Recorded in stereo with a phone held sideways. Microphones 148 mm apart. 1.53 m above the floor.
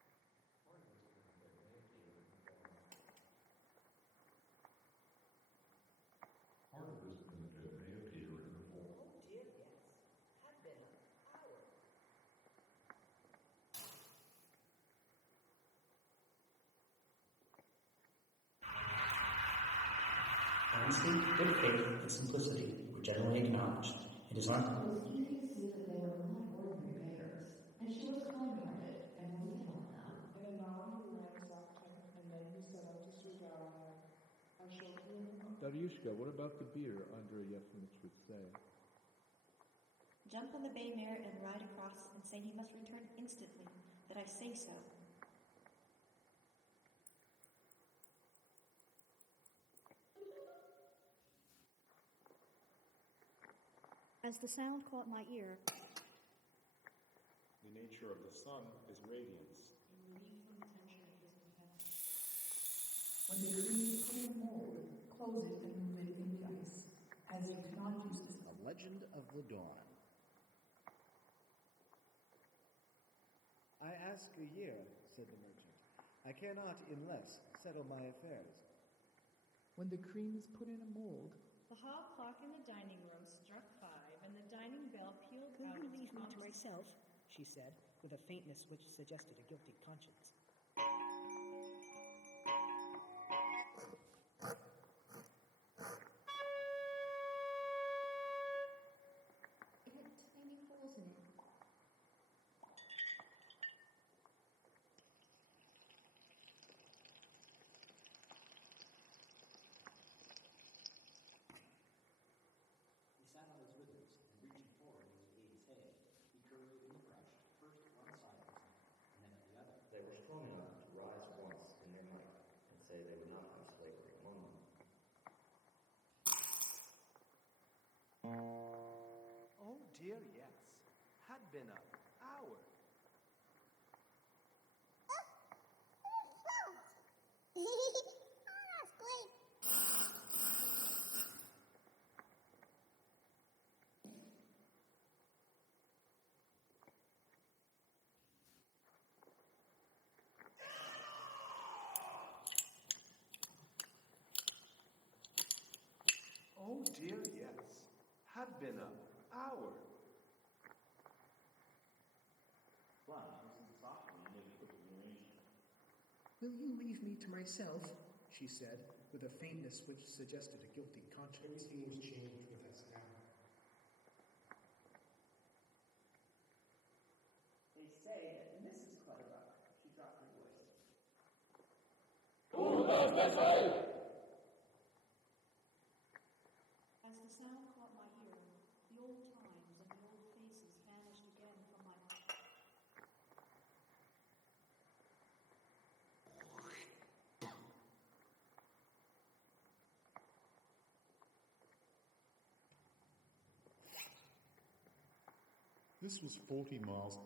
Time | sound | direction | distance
0.7 | a man speaking | 25° left (ahead or behind) | 6.5 m
2.9 | crumpling | 65° right (ahead or behind) | 2.0 m
6.7 | a man speaking | 10° left (ahead or behind) | 8.5 m
8.9 | a man speaking | 45° left (ahead or behind) | 4.5 m
13.7 | dishes clattering | 25° left (ahead or behind) | 7.5 m
18.6 | an alarm | 50° right (ahead or behind) | 4.5 m
20.7 | a man speaking | 50° right (ahead or behind) | 5.5 m
24.7 | a woman speaking | centre (ahead or behind) | 9 m
30.3 | a woman speaking | 35° left (ahead or behind) | 4 m
35.6 | a man speaking | 45° left (ahead or behind) | 0.8 m
40.2 | a woman speaking | 50° right (ahead or behind) | 2.5 m
47.1 | scissors | 15° right (ahead or behind) | 1.5 m
50.1 | laughter | 5° left (ahead or behind) | 8.5 m
54.2 | a woman speaking | 60° right (ahead or behind) | 0.5 m
55.7 | crumpling | 30° right (ahead or behind) | 1.2 m
57.6 | a man speaking | 45° left (ahead or behind) | 2.0 m
59.9 | a woman speaking | 55° right (ahead or behind) | 9 m
61.8 | keys jangling | 5° left (ahead or behind) | 0.9 m
63.3 | a woman speaking | 20° right (ahead or behind) | 7 m
68.5 | a man speaking | 75° right (ahead or behind) | 0.7 m
73.8 | a man speaking | 65° left (ahead or behind) | 1.1 m
79.8 | a woman speaking | 5° left (ahead or behind) | 0.8 m
81.7 | a woman speaking | 55° left (ahead or behind) | 1.8 m
85.6 | a man speaking | 50° left (ahead or behind) | 0.8 m
90.8 | a chime | 60° right (ahead or behind) | 0.8 m
93.7 | sawing | 25° right (ahead or behind) | 0.8 m
96.3 | a flute | centre (ahead or behind) | 1.9 m
99.9 | a woman speaking | 75° right (ahead or behind) | 2.0 m
101.4 | a pop | 55° left (ahead or behind) | 3.5 m
102.8 | a clink | 45° right (ahead or behind) | 0.5 m
105.0 | frying | 65° right (ahead or behind) | 1.1 m
111.5 | writing | 25° right (ahead or behind) | 1.8 m
113.2 | a man speaking | 20° left (ahead or behind) | 4.5 m
119.9 | a man speaking | 65° right (ahead or behind) | 4.5 m
126.2 | a splash | 35° right (ahead or behind) | 3 m
128.2 | a guitar | 50° right (ahead or behind) | 0.5 m
129.6 | a man speaking | 5° left (ahead or behind) | 1.4 m
135.1 | a child speaking | 25° right (ahead or behind) | 0.6 m
139.6 | a splash | 60° left (ahead or behind) | 2 m
144.0 | a snare drum | 30° right (ahead or behind) | 8.5 m
150.6 | a shout | 25° right (ahead or behind) | 9.5 m
151.9 | crushing | 40° left (ahead or behind) | 0.7 m
156.6 | a man speaking | 5° right (ahead or behind) | 2.5 m
163.1 | a man speaking | 40° right (ahead or behind) | 3 m
166.4 | a man speaking | 80° left | 1.8 m
171.4 | a man speaking | 75° right (ahead or behind) | 5.5 m
177.8 | a woman speaking | 30° right (ahead or behind) | 4 m
182.5 | a shout | 40° left (ahead or behind) | 1.6 m
187.0 | a woman speaking | 45° right (ahead or behind) | 3.5 m
192.1 | a clink | 25° left (ahead or behind) | 1.5 m
196.3 | throat clearing | 5° left (ahead or behind) | 1.6 m
202.7 | a zipper | 65° left (ahead or behind) | 1.4 m
206.0 | a man speaking | 70° right (ahead or behind) | 1.0 m